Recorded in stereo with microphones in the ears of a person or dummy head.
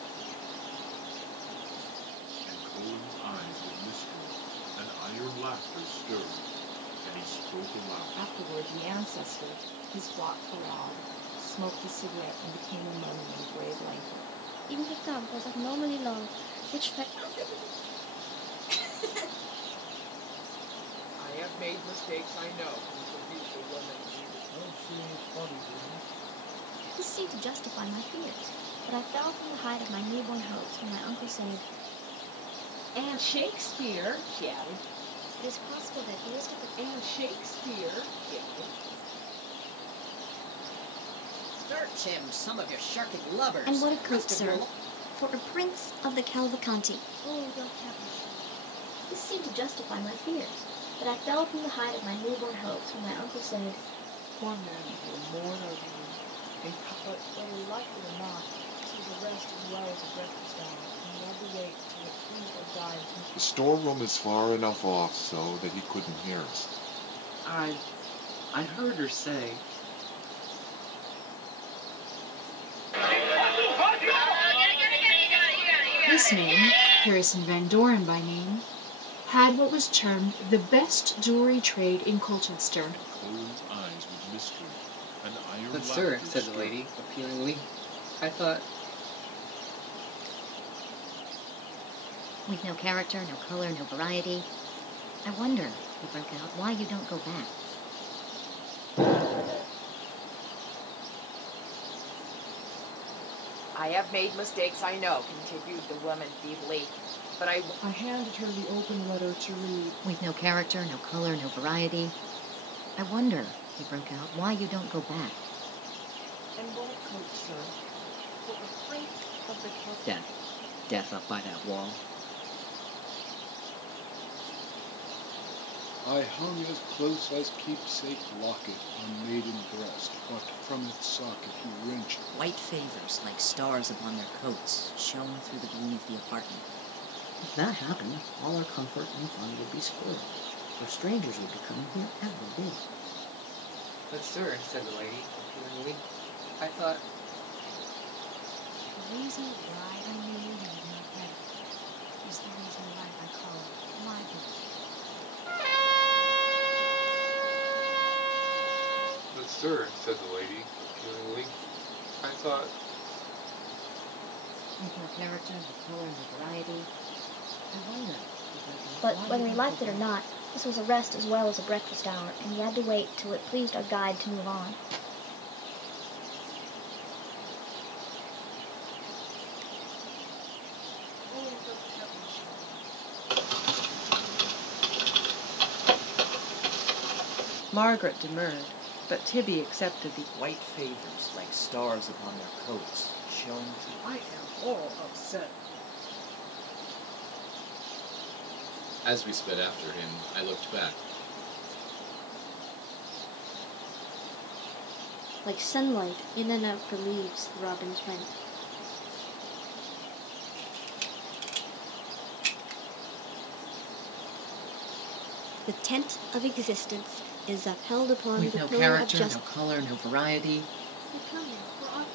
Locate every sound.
2.5 s a man speaking: 60° right (ahead or behind), 1.4 m
8.2 s a woman speaking: 45° right (ahead or behind), 0.9 m
14.7 s a woman speaking: 5° left (ahead or behind), 0.7 m
17.1 s a cough: 5° right (ahead or behind), 2.5 m
21.2 s a woman speaking: 5° left (ahead or behind), 0.8 m
24.5 s a man speaking: 10° left (ahead or behind), 1.2 m
27.0 s a woman speaking: 70° right (ahead or behind), 0.9 m
33.0 s a woman speaking: 25° right (ahead or behind), 1.7 m
35.4 s a woman speaking: 35° right (ahead or behind), 1.3 m
36.8 s a woman speaking: 45° right (ahead or behind), 1.3 m
41.7 s a man speaking: 70° right (ahead or behind), 1.0 m
43.7 s a woman speaking: 55° left (ahead or behind), 0.8 m
47.2 s a woman speaking: 15° left (ahead or behind), 0.7 m
49.1 s a woman speaking: 5° left (ahead or behind), 2 m
54.4 s a woman speaking: 35° right (ahead or behind), 1.7 m
57.0 s a woman speaking: 15° left (ahead or behind), 1.1 m
63.4 s a man speaking: 25° left (ahead or behind), 0.6 m
67.5 s a woman speaking: 5° left (ahead or behind), 1.8 m
72.9 s a shout: 5° right (ahead or behind), 1.8 m
76.1 s a woman speaking: 55° left (ahead or behind), 0.7 m
82.9 s a man speaking: 30° right (ahead or behind), 0.7 m
85.7 s a man speaking: 5° right (ahead or behind), 0.7 m
92.5 s a woman speaking: 10° left (ahead or behind), 0.5 m
99.0 s an explosion: 15° left (ahead or behind), 1.1 m
103.8 s a woman speaking: 5° left (ahead or behind), 0.8 m
107.8 s a woman speaking: 35° right (ahead or behind), 0.9 m
110.0 s a woman speaking: 10° right (ahead or behind), 0.6 m
116.6 s a woman speaking: 5° left (ahead or behind), 1.6 m
120.1 s a man speaking: 5° left (ahead or behind), 0.6 m
126.0 s a man speaking: 45° left (ahead or behind), 0.7 m
132.3 s a man speaking: 60° right (ahead or behind), 0.6 m
137.4 s a man speaking: 60° left (ahead or behind), 0.6 m
144.1 s a man speaking: 20° right (ahead or behind), 1.7 m
149.0 s a woman speaking: 70° right (ahead or behind), 1.0 m
155.4 s a trumpet: 10° right (ahead or behind), 2.5 m
159.3 s a man speaking: 5° right (ahead or behind), 2.5 m
164.8 s a woman speaking: 20° right (ahead or behind), 0.7 m
169.0 s a woman speaking: 15° left (ahead or behind), 0.9 m
174.9 s a gunshot: 25° right (ahead or behind), 0.6 m
181.3 s a woman speaking: 35° right (ahead or behind), 3 m
183.3 s a bird: 85° right, 0.8 m
187.7 s a woman speaking: 15° left (ahead or behind), 0.5 m
190.3 s a man speaking: 15° left (ahead or behind), 0.8 m
194.0 s a woman speaking: 35° right (ahead or behind), 1.7 m
199.1 s a man speaking: 35° right (ahead or behind), 1.5 m
205.4 s a woman speaking: 20° left (ahead or behind), 0.7 m
210.6 s a camera shutter: 60° right (ahead or behind), 1.1 m
215.7 s a woman speaking: 40° right (ahead or behind), 0.6 m
218.4 s a woman speaking: 65° right (ahead or behind), 1.0 m
221.1 s a woman speaking: 25° right (ahead or behind), 0.9 m